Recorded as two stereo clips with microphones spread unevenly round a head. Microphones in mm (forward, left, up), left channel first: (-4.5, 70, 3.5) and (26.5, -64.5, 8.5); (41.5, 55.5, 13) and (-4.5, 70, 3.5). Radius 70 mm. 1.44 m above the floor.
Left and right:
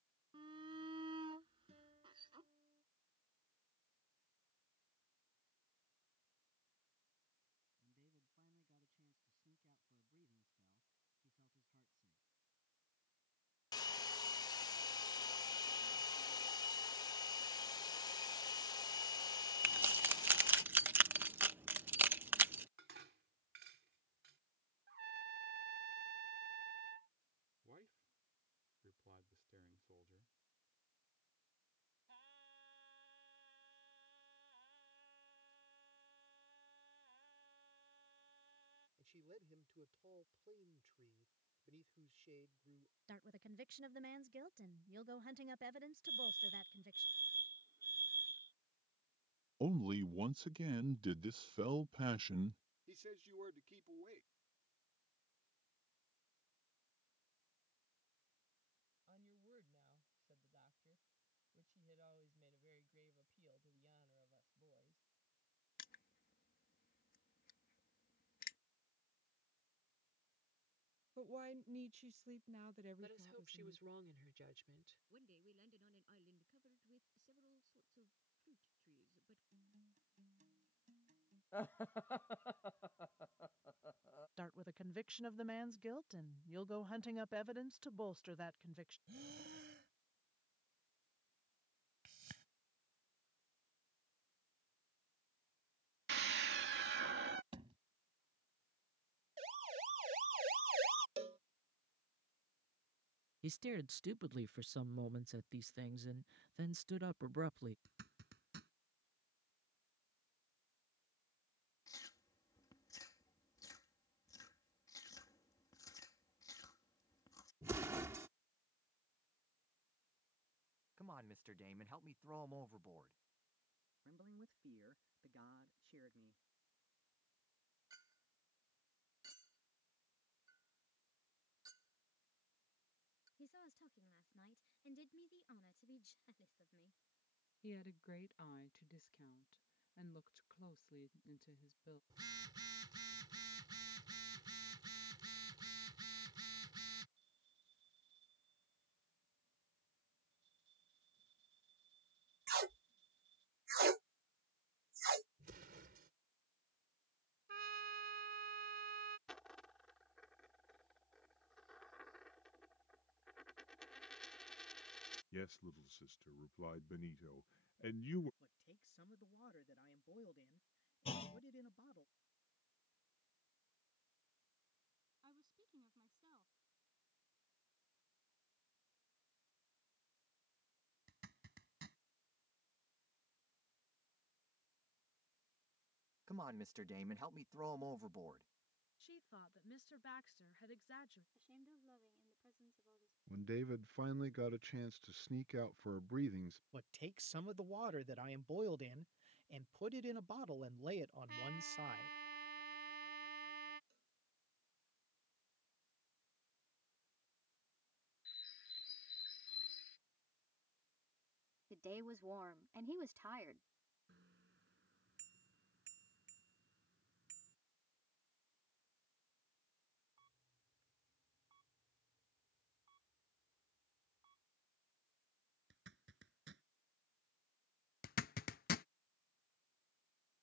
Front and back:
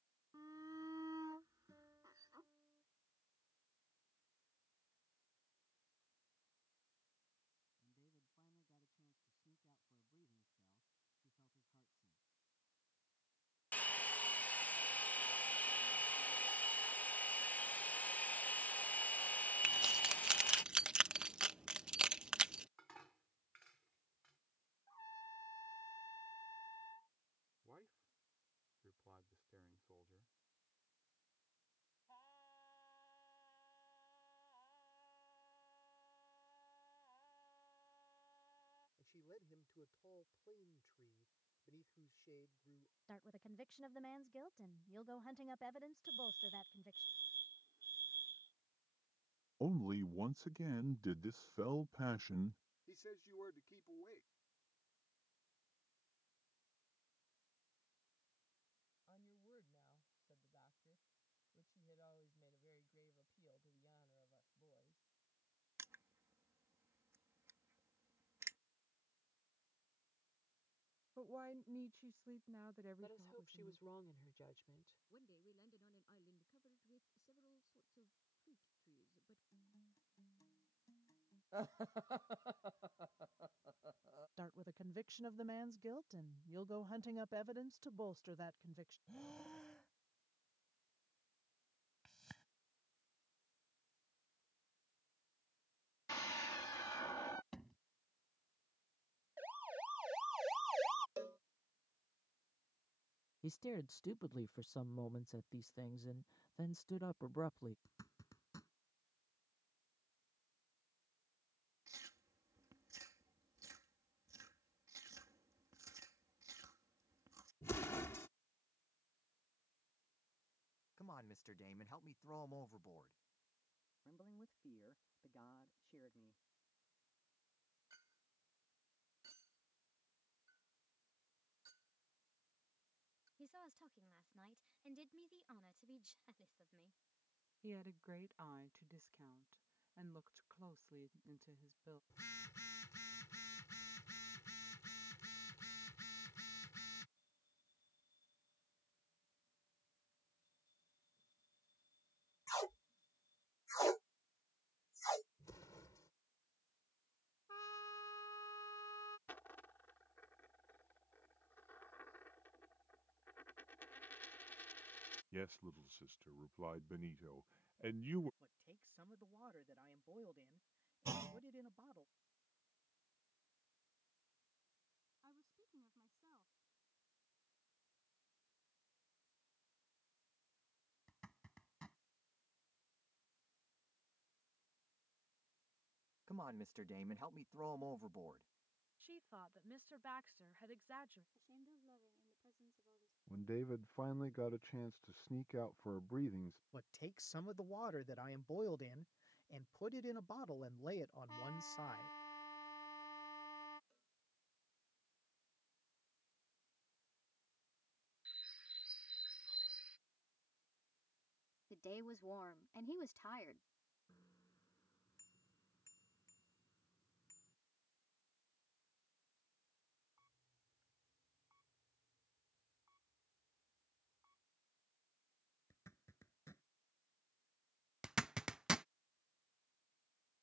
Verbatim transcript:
When David finally got a chance to sneak out for a breathing spell, he felt his heart sink. "Wife," replied the staring soldier. And she led him to a tall plane tree, beneath whose shade grew... Start with a conviction of the man's guilt, and you'll go hunting up evidence to bolster that conviction. Only once again did this fell passion... He says you are to keep awake. "On your word now," said the doctor, which he had always made a very grave appeal to the honor of us boys. But why need she sleep now that every... Let us hope she was wrong in her judgment. One day we landed on an island covered with several sorts of fruit trees, but... Start with a conviction of the man's guilt, and you'll go hunting up evidence to bolster that conviction. He stared stupidly for some moments at these things, and then stood up abruptly. "Come on, Mister Damon, help me throw him overboard." Trembling with fear, the god cheered me. "He saw us talking last night, and did me the honor to be jealous of me." He had a great eye to discount, and looked closely into his bill. "Yes, little sister," replied Benito, "and you were..." "But take some of the water that I am boiled in, and put it in a bottle." "I was speaking of myself." "Come on, Mister Damon, help me throw him overboard." She thought that Mister Baxter had exaggerated. Ashamed of loving in the presence of all this... When David finally got a chance to sneak out for a breathing... "But take some of the water that I am boiled in, and put it in a bottle and lay it on one side." The day was warm, and he was tired.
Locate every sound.
0.3 s a shout: 135° right
1.7 s a guitar: 130° right
7.8 s a man speaking: 45° right
13.7 s a hair dryer: 45° left
19.6 s keys jangling: 120° right
22.8 s dishes clattering: 100° right
24.9 s a trumpet: 60° right
27.6 s a man speaking: 115° right
32.1 s singing: 85° right
39.0 s a man speaking: 35° right
43.1 s a woman speaking: 100° right
46.0 s a fire alarm: 150° right
49.6 s a man speaking: 135° right
52.9 s a man speaking: 35° right
59.1 s a woman speaking: 40° right
65.8 s crushing: 135° left
71.2 s a woman speaking: 120° right
73.0 s a woman speaking: 65° right
75.1 s a woman speaking: 40° right
79.5 s a guitar: 40° right
81.5 s laughter: straight behind
84.4 s a woman speaking: 160° right
89.1 s breathing: 100° right
92.0 s a whoosh: 95° right
96.1 s a scream: 75° right
97.5 s a thud: 80° right
99.4 s a siren: 125° right; by 101.1 s 100° right
101.2 s a cowbell: 130° right
103.4 s a man speaking: 70° right
107.8 s a zipper: 70° right
111.9 s chewing: 170° left
117.6 s an explosion: 10° right
121.0 s a man speaking: straight ahead
124.0 s a man speaking: 85° right
127.9 s a clink: 145° right
133.4 s a woman speaking: 90° left
137.6 s a woman speaking: 135° left
142.1 s a phone buzzing: 15° right
147.2 s a bell: 75° right
152.5 s tape being pulled: 60° right
155.4 s an explosion: 55° right
157.5 s a trumpet: 60° right
159.3 s a dropped coin: 15° left
165.3 s a man speaking: 115° left
168.4 s a man speaking: 115° left
171.1 s a clunk: 155° left
175.2 s a woman speaking: 140° right
181.1 s a zipper: 100° right
186.3 s a man speaking: 145° right
189.0 s a woman speaking: 115° left
191.3 s a woman speaking: 160° right
193.3 s a man speaking: 90° right
196.7 s a man speaking: 35° right
201.3 s a trumpet: 60° right
203.9 s a cowbell: 100° right
208.2 s a bird: 95° left
211.7 s a woman speaking: 5° right
214.1 s a bicycle bell: 75° right
220.2 s a camera shutter: 135° right
225.7 s a zipper: 85° right
228.0 s a zipper: 90° left